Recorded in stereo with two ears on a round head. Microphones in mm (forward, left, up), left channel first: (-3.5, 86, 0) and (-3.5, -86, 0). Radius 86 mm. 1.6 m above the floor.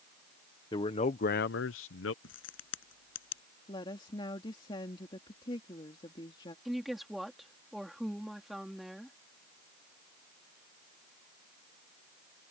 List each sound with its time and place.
0.7 s a man speaking: 25° left (ahead or behind); by 2.1 s 70° left (ahead or behind)
2.2 s a crack: 70° left (ahead or behind)
3.7 s a woman speaking: 25° left (ahead or behind)
6.7 s a woman speaking: centre (ahead or behind)